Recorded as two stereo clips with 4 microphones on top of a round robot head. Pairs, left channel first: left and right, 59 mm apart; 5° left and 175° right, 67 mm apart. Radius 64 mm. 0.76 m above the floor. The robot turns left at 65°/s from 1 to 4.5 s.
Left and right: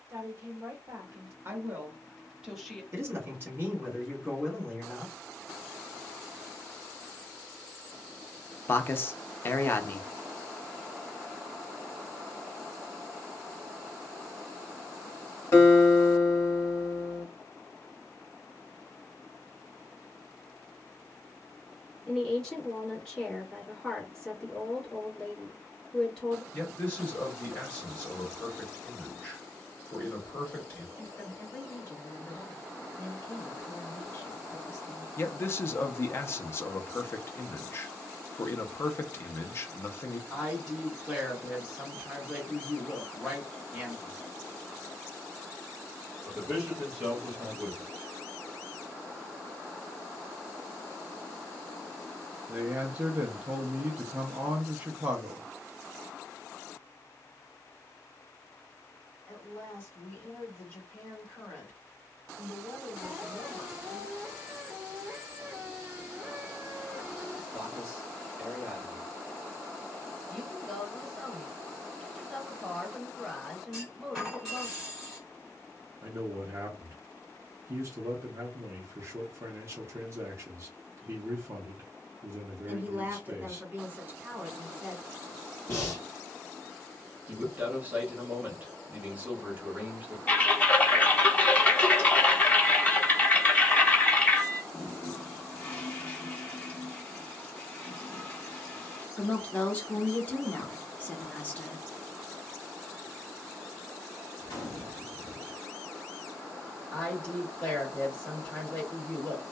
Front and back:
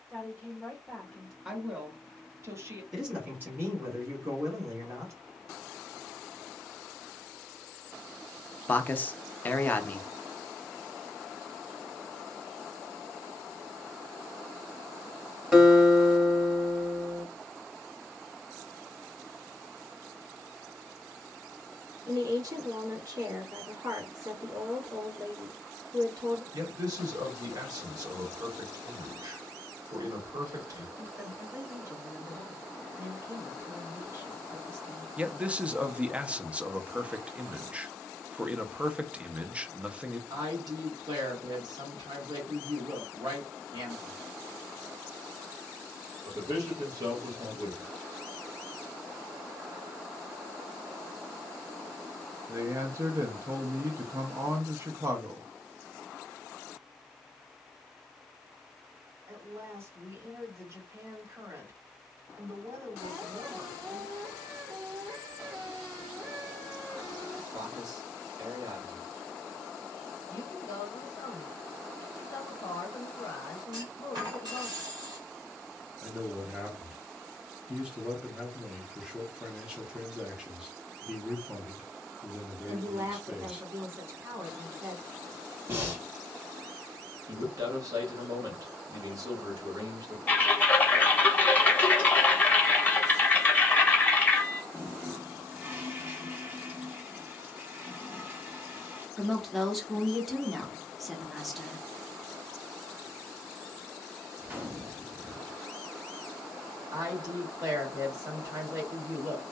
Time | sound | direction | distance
0.1 | a woman speaking | 65° right | 0.9 m
1.4 | a woman speaking | 100° right | 1.0 m
2.9 | a man speaking | 95° right | 1.4 m
8.7 | a man speaking | 55° left | 0.6 m
15.5 | a guitar | 100° left | 1.1 m
22.1 | a woman speaking | 165° left | 1.3 m
26.5 | a man speaking | 160° left | 1.6 m
31.0 | a woman speaking | 135° left | 1.9 m
35.2 | a man speaking | 115° left | 0.5 m
40.3 | a woman speaking | straight behind | 1.5 m
46.2 | a man speaking | 165° right | 1.2 m
52.5 | a man speaking | 150° right | 0.5 m
59.3 | a woman speaking | 145° left | 1.9 m
63.0 | a squeak | 155° right | 1.0 m
67.5 | a man speaking | 170° right | 1.5 m
70.3 | a woman speaking | 5° left | 0.6 m
73.7 | a clunk | straight behind | 1.8 m
76.0 | a man speaking | 100° right | 0.6 m
82.7 | a woman speaking | 140° right | 1.0 m
85.7 | breathing | 135° left | 1.6 m
87.3 | a man speaking | 155° right | 1.1 m
90.3 | typing on a keyboard | 45° left | 1.2 m
94.7 | a toilet flushing | 135° left | 1.0 m
99.2 | a woman speaking | 90° left | 0.9 m
104.4 | a gunshot | 120° left | 0.6 m
106.9 | a woman speaking | 160° left | 1.7 m